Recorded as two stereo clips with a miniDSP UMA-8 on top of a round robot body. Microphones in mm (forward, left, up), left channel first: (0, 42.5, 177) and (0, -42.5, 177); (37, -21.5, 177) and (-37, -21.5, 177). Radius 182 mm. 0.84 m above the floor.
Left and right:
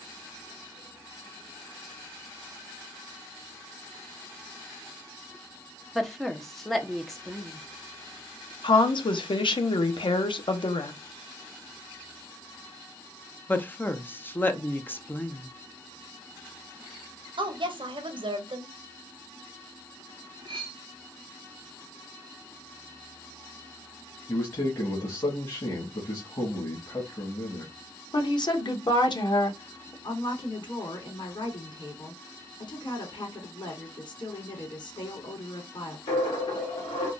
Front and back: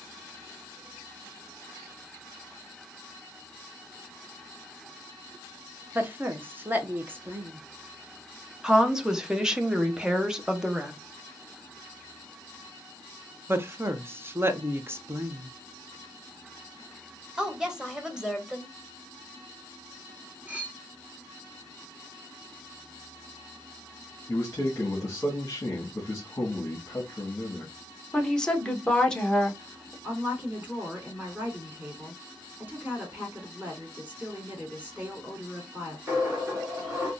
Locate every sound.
6.0 s a woman speaking: 175° left, 1.0 m
8.6 s a woman speaking: 100° left, 0.8 m
13.5 s a woman speaking: 145° left, 0.8 m
17.4 s a woman speaking: 100° right, 1.1 m
20.5 s cutlery clinking: 110° right, 1.1 m
24.3 s a man speaking: 55° left, 1.4 m
28.1 s a woman speaking: 80° left, 1.2 m
30.0 s a woman speaking: 105° left, 2.5 m
36.1 s a dropped coin: 105° left, 1.9 m